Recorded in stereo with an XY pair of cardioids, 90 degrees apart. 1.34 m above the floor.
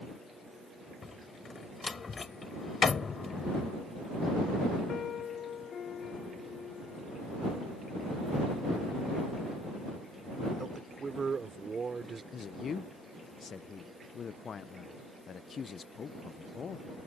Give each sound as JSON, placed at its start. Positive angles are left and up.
{"t": 1.0, "sound": "a door slam", "azimuth_deg": 40}
{"t": 4.9, "sound": "a piano", "azimuth_deg": 65}
{"t": 10.6, "sound": "a man speaking", "azimuth_deg": -40}
{"t": 12.3, "sound": "a man speaking", "azimuth_deg": 50}